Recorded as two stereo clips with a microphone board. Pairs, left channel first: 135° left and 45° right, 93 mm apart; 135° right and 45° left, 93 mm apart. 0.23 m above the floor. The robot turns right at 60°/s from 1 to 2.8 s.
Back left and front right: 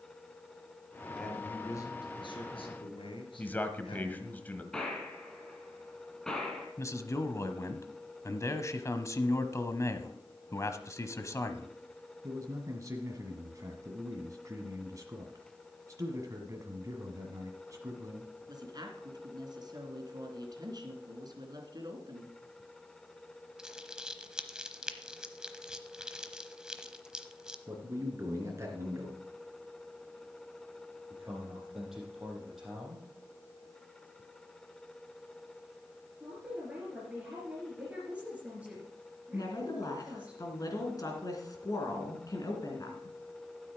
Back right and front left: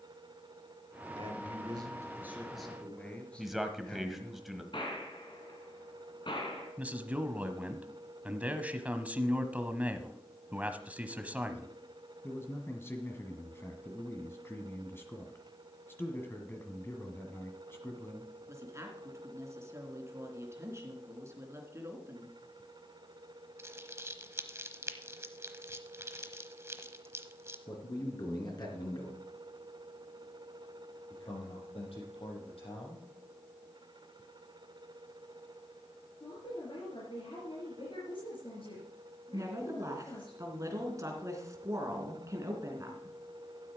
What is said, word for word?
And he listened to the surface of the waves. His occupations do not... Missus Gilroy went, and there she found Signor Tolomeo, who asked to see Sir Simon. There was nothing significant in the fact that Louise, dreamy and distraught, stood at her bedroom bureau that night, scribbling. It was an act which would necessarily draw the attention of those who had left it open. What were you doing at that window? Become an authentic part of the town? Not in the railroad, they had many bigger business than you. Nevertheless, a little Douglas squirrel can open them.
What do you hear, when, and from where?
1.1 s a man speaking: 45° left, 3.5 m; by 4.4 s 145° left, 3.5 m
3.4 s a man speaking: 125° left, 1.3 m
4.7 s a gunshot: 145° right, 3 m
6.8 s a man speaking: 110° left, 1.1 m
12.2 s a man speaking: 80° right, 1.5 m
18.5 s a woman speaking: 10° right, 2.5 m
23.6 s crumpling: 30° left, 0.9 m
27.7 s a man speaking: 100° right, 3.5 m
31.1 s a man speaking: 130° right, 6.5 m
36.2 s a woman speaking: 120° right, 4.5 m
39.3 s a woman speaking: 95° left, 3 m